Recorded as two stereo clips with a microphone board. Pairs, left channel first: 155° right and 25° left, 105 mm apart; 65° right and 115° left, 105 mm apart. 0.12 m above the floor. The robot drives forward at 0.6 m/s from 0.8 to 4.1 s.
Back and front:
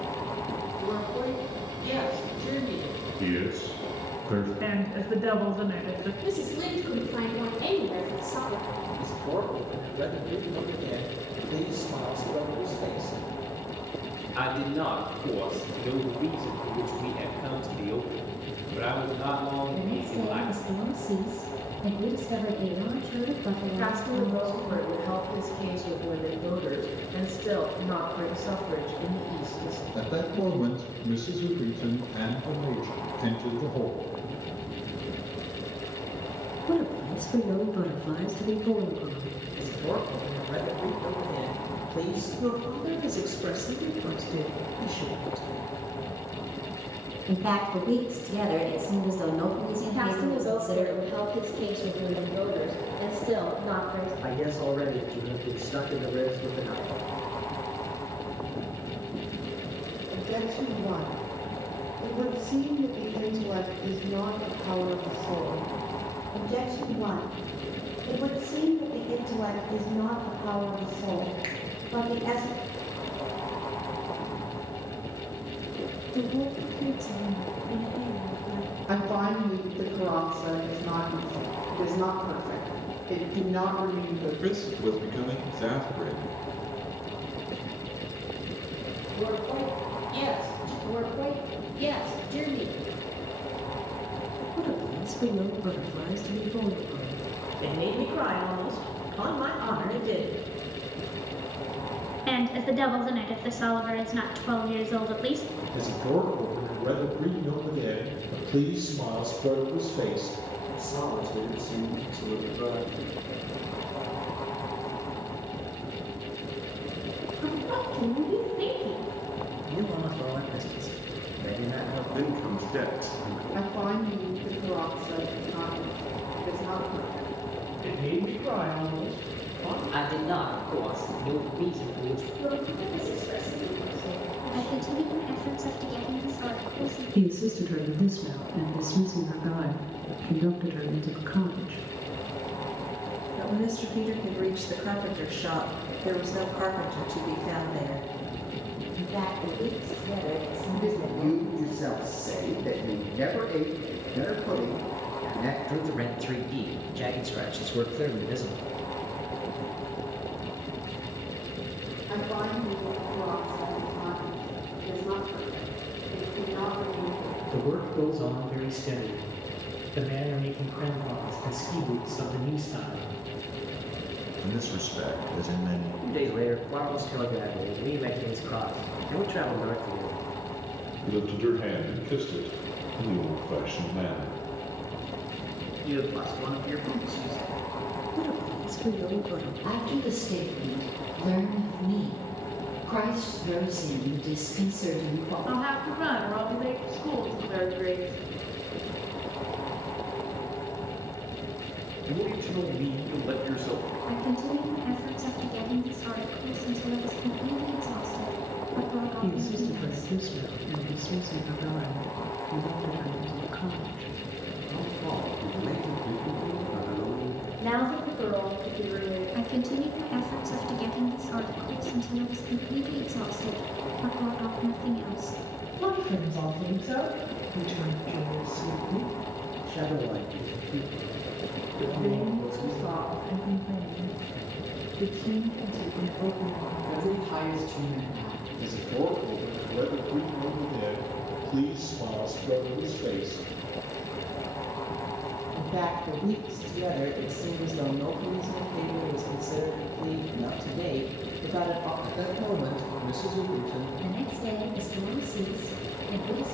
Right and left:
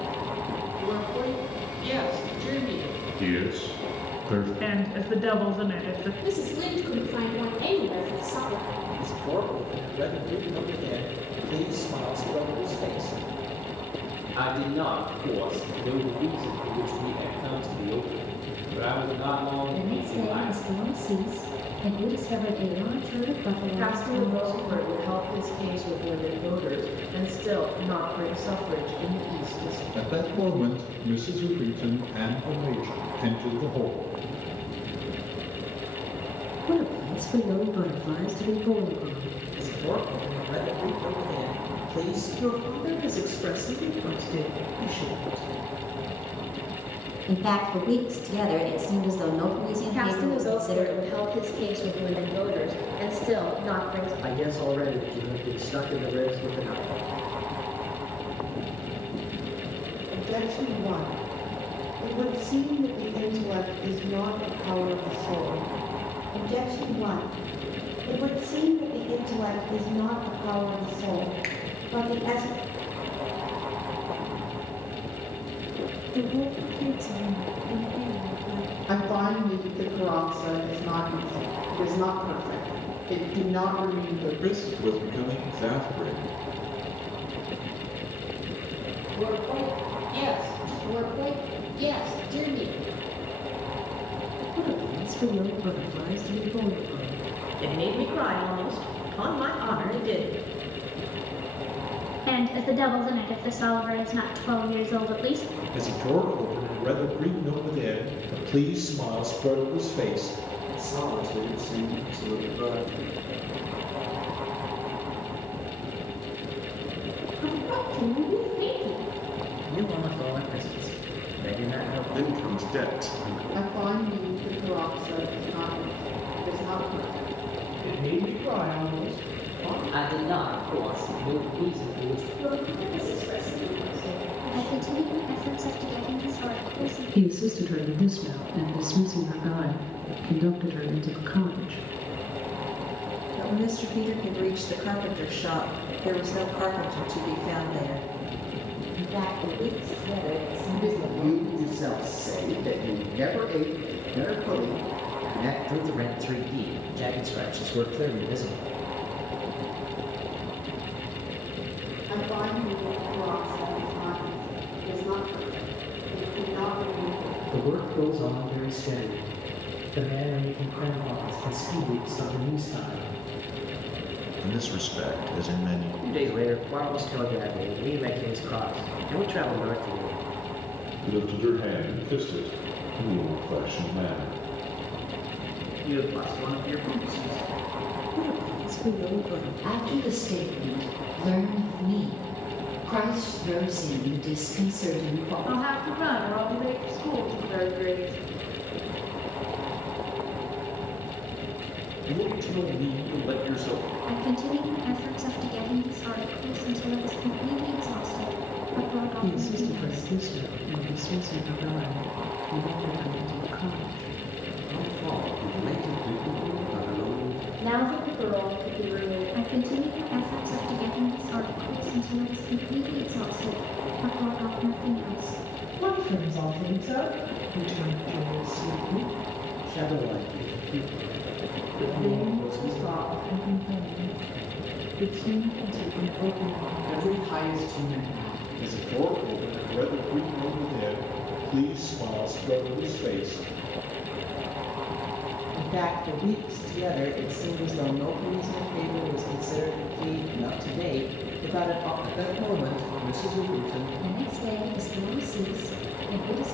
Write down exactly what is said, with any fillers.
Yes, Jimmy. Yes. Perfect. And as the devil's advocate, Missus Lynde couldn't find one anywhere for the supper. As Corporal read the brief note again, pleased smile spread over his face. I did not, of course, know the reason for which we had come to the open, but I was not long in thinking like... The next day, the storm ceased, and we discovered a large herd of buffalo. Casting a vote where it would help his case with women voters, and still not bring suffrage in the East District. At that moment, Missus Whittington and the Major entered the hall. What a place for young butterflies to be born upon. As Corporal read the brief note again, please, your father has expressly requested you shouldn't. In fact, for weeks together, it seemed as though no Parisian paper was considered it would help his case with women voters, and still not bring. I guess already that you have been stuck in the ribs with the knife. Objection one. It would seem that the intellect is not a power of the soul. Objection one. It would seem that the intellect is not a power of the soul, but the essence. The wolf appeared to him in a hayloft like. I find the carranza is not easy. It is not perfect. It did not remain good. Chris was becoming exasperated. Your point? Yes. Your point? Yes. Dear me. What a place for young butterflies to be born upon. It made me cry almost. Upon my honor, it did. And as the devil's in it, if this Oliver is not twelve years old at least. As he tore it open and read the brief note within, a pleased smile spread over his face. In solitary, it seemed absolutely right. Of what can you be thinking? You almost all our presents. I did not know. Then comes debt. And I find you the carranza is not easy. It is not perfect. It made me cry almost. I did not, of course, know the reason for which your father has expressly requested. I continued my efforts after getting his articles. He assisted her to dismount and, dismissing her guide, conducted her into the cottage. But when Mister Peterkin reached the carpenter's shop, there was no carpenter to be found there. In fact, for weeks together, it seemed as though you yourself say that you never ate a better pudding than that. Through the rent three D, jagged scratches were clearly visible. I find you the carranza is not easy. It is not perfect. It did not remain good. The work goes on very steadily. The men are making crampons and ski boots of the new style. In this respect, as in many. A few days later, Quarles telegraphed me we met King's Cross, and we traveled north together. He lifted her hand and kissed it in the old-fashioned manner. You have lost one of your boots, you said. What a place for young butterflies. After the statement, learn of me. Christ rose in disconcerting quality. I'll have to run or I'll be late for school, declared Grace. You will get to know me and let yourself. I continued my efforts after getting these articles until I was completely exhausted. I brought off. He assisted her to dismount and, dismissing her guide, conducted her into the cottage. How far would you like to take the girl alone? Now that the girl could be removed, I continued my efforts after getting these articles until I was completely exhausted. I brought off nothing else. What friends often, sir? Returned Julia sweetly. Shadow-like with a pupil. But vain was her soft and complaining. The king had taken opium. Every pious human act. As the door opened and read the brief note within, a pleased smile spread over his face. In fact, for weeks together, it seemed as though no Parisian paper was considered complete and up to date without it. At that moment, Missus Whittington. The next day, the storm ceased, and we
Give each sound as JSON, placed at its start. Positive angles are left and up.
{"t": 0.8, "sound": "a woman speaking", "azimuth_deg": -135, "distance_m": 1.6}
{"t": 3.2, "sound": "a man speaking", "azimuth_deg": 25, "distance_m": 1.7}
{"t": 4.6, "sound": "a woman speaking", "azimuth_deg": 15, "distance_m": 1.1}
{"t": 6.2, "sound": "a woman speaking", "azimuth_deg": -115, "distance_m": 3.0}
{"t": 9.0, "sound": "a man speaking", "azimuth_deg": -10, "distance_m": 2.5}
{"t": 14.3, "sound": "a man speaking", "azimuth_deg": 100, "distance_m": 2.0}
{"t": 19.7, "sound": "a woman speaking", "azimuth_deg": 60, "distance_m": 2.0}
{"t": 23.8, "sound": "a woman speaking", "azimuth_deg": 160, "distance_m": 1.9}
{"t": 29.9, "sound": "a man speaking", "azimuth_deg": 175, "distance_m": 1.6}
{"t": 36.7, "sound": "a woman speaking", "azimuth_deg": -110, "distance_m": 1.1}
{"t": 39.6, "sound": "a man speaking", "azimuth_deg": -100, "distance_m": 1.4}
{"t": 42.4, "sound": "a woman speaking", "azimuth_deg": -5, "distance_m": 1.9}
{"t": 47.3, "sound": "a woman speaking", "azimuth_deg": 0, "distance_m": 1.3}
{"t": 49.9, "sound": "a woman speaking", "azimuth_deg": 20, "distance_m": 2.0}
{"t": 54.2, "sound": "a man speaking", "azimuth_deg": -125, "distance_m": 1.3}
{"t": 60.1, "sound": "a woman speaking", "azimuth_deg": 65, "distance_m": 2.5}
{"t": 66.3, "sound": "a woman speaking", "azimuth_deg": -100, "distance_m": 3.0}
{"t": 71.4, "sound": "a finger snap", "azimuth_deg": 20, "distance_m": 1.8}
{"t": 76.1, "sound": "a woman speaking", "azimuth_deg": -125, "distance_m": 1.6}
{"t": 78.9, "sound": "a woman speaking", "azimuth_deg": -25, "distance_m": 2.5}
{"t": 84.4, "sound": "a man speaking", "azimuth_deg": -65, "distance_m": 2.0}
{"t": 89.1, "sound": "a woman speaking", "azimuth_deg": -175, "distance_m": 2.5}
{"t": 90.8, "sound": "a woman speaking", "azimuth_deg": 140, "distance_m": 2.5}
{"t": 94.6, "sound": "a woman speaking", "azimuth_deg": 110, "distance_m": 1.3}
{"t": 97.6, "sound": "a woman speaking", "azimuth_deg": 40, "distance_m": 1.9}
{"t": 102.3, "sound": "a woman speaking", "azimuth_deg": -70, "distance_m": 1.3}
{"t": 105.7, "sound": "a man speaking", "azimuth_deg": 30, "distance_m": 2.0}
{"t": 110.7, "sound": "a man speaking", "azimuth_deg": -155, "distance_m": 3.0}
{"t": 117.4, "sound": "a woman speaking", "azimuth_deg": -40, "distance_m": 1.2}
{"t": 119.7, "sound": "a man speaking", "azimuth_deg": 0, "distance_m": 1.6}
{"t": 122.1, "sound": "a man speaking", "azimuth_deg": 35, "distance_m": 1.1}
{"t": 123.5, "sound": "a woman speaking", "azimuth_deg": 135, "distance_m": 2.0}
{"t": 127.8, "sound": "a woman speaking", "azimuth_deg": 100, "distance_m": 3.5}
{"t": 129.9, "sound": "a man speaking", "azimuth_deg": 120, "distance_m": 2.5}
{"t": 132.4, "sound": "a woman speaking", "azimuth_deg": -130, "distance_m": 3.0}
{"t": 134.5, "sound": "a woman speaking", "azimuth_deg": -75, "distance_m": 1.9}
{"t": 137.2, "sound": "a woman speaking", "azimuth_deg": 50, "distance_m": 1.1}
{"t": 143.4, "sound": "a woman speaking", "azimuth_deg": -40, "distance_m": 1.4}
{"t": 148.9, "sound": "a woman speaking", "azimuth_deg": 170, "distance_m": 1.9}
{"t": 150.7, "sound": "a man speaking", "azimuth_deg": 150, "distance_m": 1.5}
{"t": 155.7, "sound": "a man speaking", "azimuth_deg": 120, "distance_m": 1.4}
{"t": 162.1, "sound": "a woman speaking", "azimuth_deg": -90, "distance_m": 3.5}
{"t": 167.5, "sound": "a man speaking", "azimuth_deg": -75, "distance_m": 2.5}
{"t": 174.4, "sound": "a man speaking", "azimuth_deg": 15, "distance_m": 1.1}
{"t": 176.0, "sound": "a man speaking", "azimuth_deg": 175, "distance_m": 1.2}
{"t": 181.1, "sound": "a man speaking", "azimuth_deg": 120, "distance_m": 2.5}
{"t": 185.8, "sound": "a man speaking", "azimuth_deg": -45, "distance_m": 1.1}
{"t": 188.2, "sound": "a woman speaking", "azimuth_deg": -65, "distance_m": 1.2}
{"t": 189.6, "sound": "a woman speaking", "azimuth_deg": -155, "distance_m": 4.0}
{"t": 195.5, "sound": "a woman speaking", "azimuth_deg": -45, "distance_m": 1.5}
{"t": 202.1, "sound": "a man speaking", "azimuth_deg": -40, "distance_m": 1.7}
{"t": 204.1, "sound": "a woman speaking", "azimuth_deg": 40, "distance_m": 1.2}
{"t": 209.2, "sound": "a woman speaking", "azimuth_deg": -95, "distance_m": 1.3}
{"t": 214.7, "sound": "a man speaking", "azimuth_deg": -150, "distance_m": 1.3}
{"t": 217.6, "sound": "a woman speaking", "azimuth_deg": 145, "distance_m": 2.5}
{"t": 219.3, "sound": "a woman speaking", "azimuth_deg": 105, "distance_m": 1.1}
{"t": 225.8, "sound": "a woman speaking", "azimuth_deg": -85, "distance_m": 4.0}
{"t": 229.7, "sound": "a man speaking", "azimuth_deg": -25, "distance_m": 1.9}
{"t": 231.8, "sound": "a woman speaking", "azimuth_deg": -30, "distance_m": 2.0}
{"t": 236.9, "sound": "a man speaking", "azimuth_deg": 20, "distance_m": 2.5}
{"t": 238.6, "sound": "a man speaking", "azimuth_deg": -10, "distance_m": 2.5}
{"t": 245.5, "sound": "a woman speaking", "azimuth_deg": 0, "distance_m": 1.4}
{"t": 252.0, "sound": "a man speaking", "azimuth_deg": -5, "distance_m": 1.9}
{"t": 254.0, "sound": "a woman speaking", "azimuth_deg": 135, "distance_m": 1.9}